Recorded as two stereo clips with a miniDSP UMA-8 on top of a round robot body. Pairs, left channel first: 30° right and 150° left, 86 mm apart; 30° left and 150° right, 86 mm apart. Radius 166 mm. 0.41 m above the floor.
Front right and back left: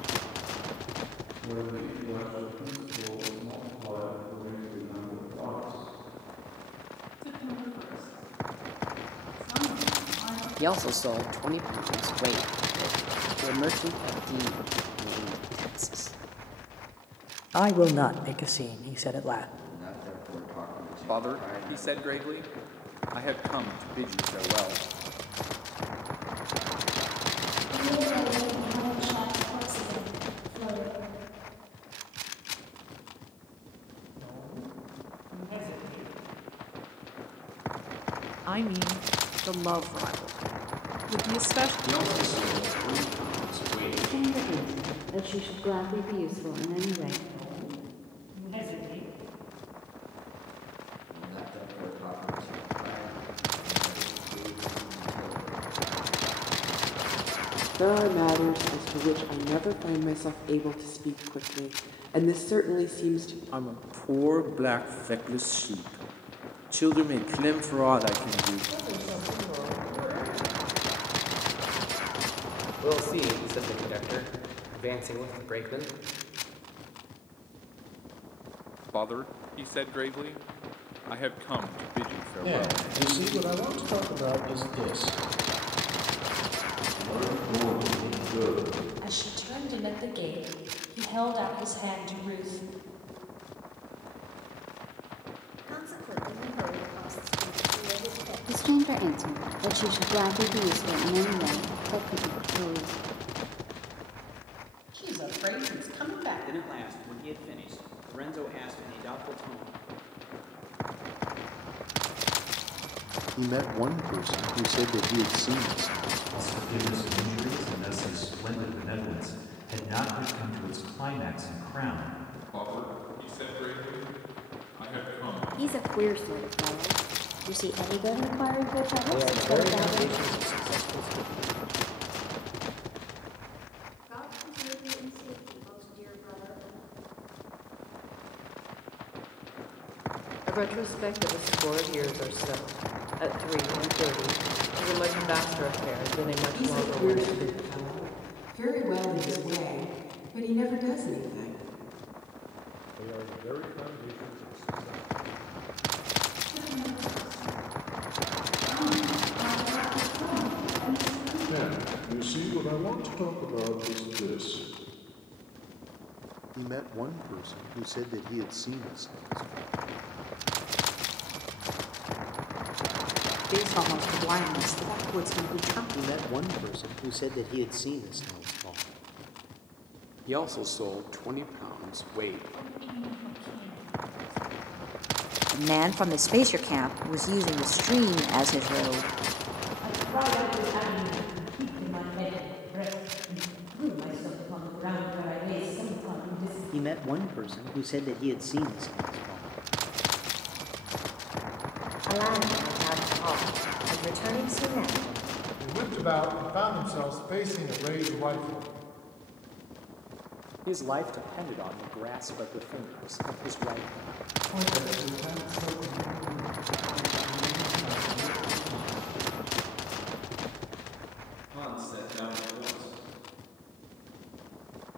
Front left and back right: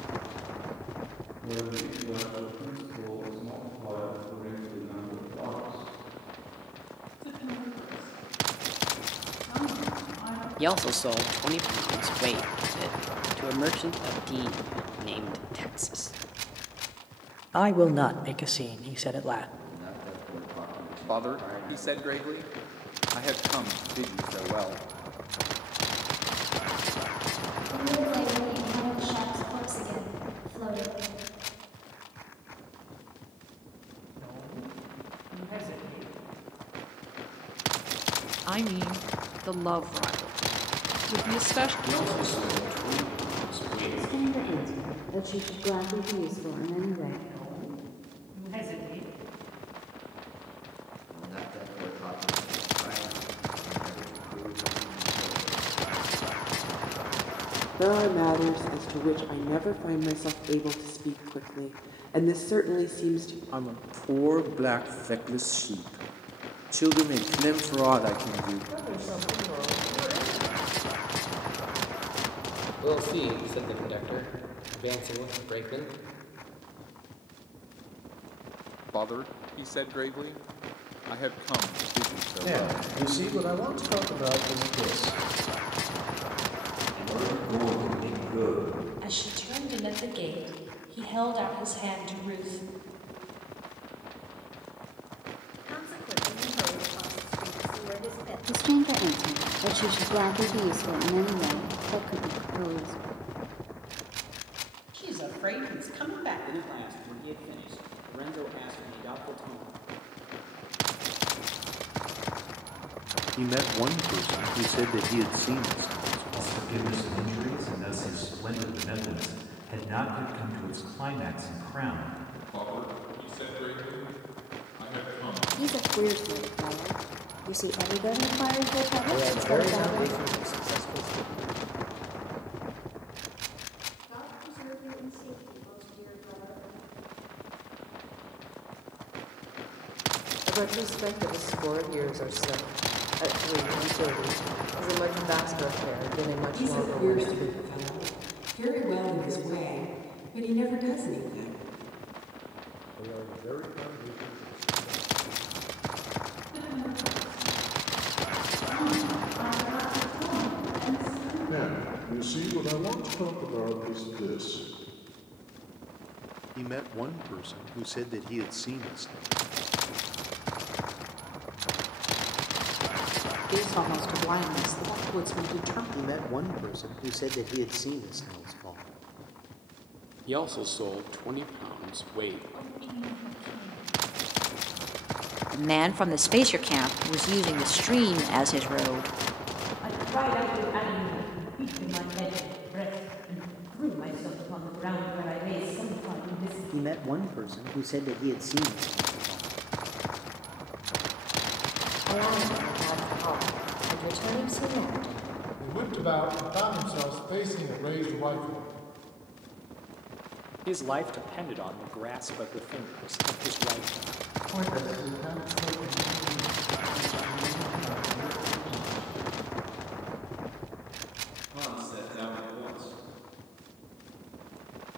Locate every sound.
1.4 s a man speaking: 130° left, 9 m
7.2 s a woman speaking: 20° left, 5 m
10.6 s a man speaking: 125° left, 1.0 m
17.5 s a man speaking: 45° right, 1.0 m
19.6 s a man speaking: 130° right, 4.5 m
21.1 s a man speaking: 175° right, 1.5 m
27.6 s a woman speaking: 170° left, 6 m
34.2 s a woman speaking: 165° left, 4 m
38.5 s a woman speaking: 145° left, 1.1 m
41.9 s a man speaking: 20° left, 5 m
43.9 s a woman speaking: 75° left, 2.0 m
47.2 s a woman speaking: 150° left, 5 m
51.1 s a man speaking: 120° left, 5.5 m
57.8 s a woman speaking: straight ahead, 1.2 m
63.5 s a woman speaking: 170° right, 1.4 m
68.7 s a woman speaking: 150° left, 3 m
72.8 s a man speaking: 30° left, 2.5 m
78.9 s a man speaking: 30° left, 0.9 m
82.4 s a man speaking: 160° left, 2.5 m
87.0 s a man speaking: 175° right, 9.5 m
89.0 s a woman speaking: 170° right, 3.5 m
95.7 s a woman speaking: 105° left, 3 m
98.5 s a woman speaking: 175° right, 1.2 m
104.9 s a woman speaking: 175° right, 3 m
106.5 s a man speaking: 130° right, 2 m
113.4 s a man speaking: 145° left, 1.3 m
116.3 s a man speaking: 85° right, 3.5 m
122.5 s a man speaking: 30° left, 5.5 m
125.6 s a woman speaking: 35° left, 1.5 m
127.5 s a woman speaking: 15° right, 1.9 m
129.1 s a man speaking: 20° right, 2 m
134.1 s a woman speaking: 45° left, 7 m
140.5 s a woman speaking: 105° right, 2 m
146.6 s a woman speaking: 20° left, 6.5 m
153.0 s a man speaking: 15° left, 2 m
156.5 s a woman speaking: 100° left, 7.5 m
161.5 s a man speaking: straight ahead, 3 m
166.6 s a man speaking: 115° left, 1.1 m
173.5 s a woman speaking: 25° left, 2 m
175.9 s a man speaking: 10° right, 1.4 m
180.3 s a man speaking: 165° right, 1.2 m
182.5 s a woman speaking: 5° left, 3 m
185.5 s a woman speaking: 130° left, 0.8 m
189.8 s a woman speaking: 105° left, 3.5 m
196.7 s a man speaking: 110° right, 1.1 m
202.1 s a woman speaking: 35° left, 2.5 m
205.6 s a man speaking: 30° left, 4 m
210.7 s a man speaking: 125° left, 1.3 m
214.5 s a woman speaking: 110° left, 3.5 m
221.5 s a man speaking: 175° right, 8.5 m